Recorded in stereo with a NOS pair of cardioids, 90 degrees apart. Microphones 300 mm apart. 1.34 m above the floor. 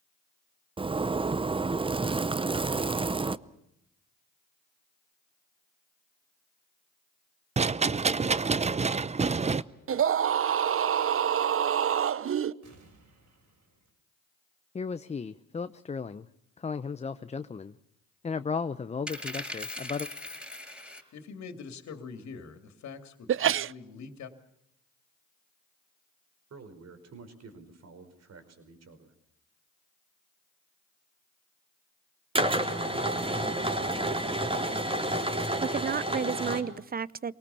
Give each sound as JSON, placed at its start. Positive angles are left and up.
{"t": 0.8, "sound": "a zipper", "azimuth_deg": -20, "distance_m": 0.6}
{"t": 7.6, "sound": "a rattle", "azimuth_deg": -20, "distance_m": 0.6}
{"t": 9.9, "sound": "a scream", "azimuth_deg": -45, "distance_m": 0.9}
{"t": 12.6, "sound": "an explosion", "azimuth_deg": -65, "distance_m": 7.0}
{"t": 14.8, "sound": "a man speaking", "azimuth_deg": 20, "distance_m": 0.8}
{"t": 19.1, "sound": "a dropped coin", "azimuth_deg": -5, "distance_m": 6.0}
{"t": 21.1, "sound": "a man speaking", "azimuth_deg": 65, "distance_m": 3.0}
{"t": 23.3, "sound": "a sneeze", "azimuth_deg": -45, "distance_m": 0.5}
{"t": 26.5, "sound": "a man speaking", "azimuth_deg": -55, "distance_m": 5.0}
{"t": 32.4, "sound": "a drill", "azimuth_deg": -20, "distance_m": 4.0}
{"t": 35.6, "sound": "a woman speaking", "azimuth_deg": -30, "distance_m": 0.7}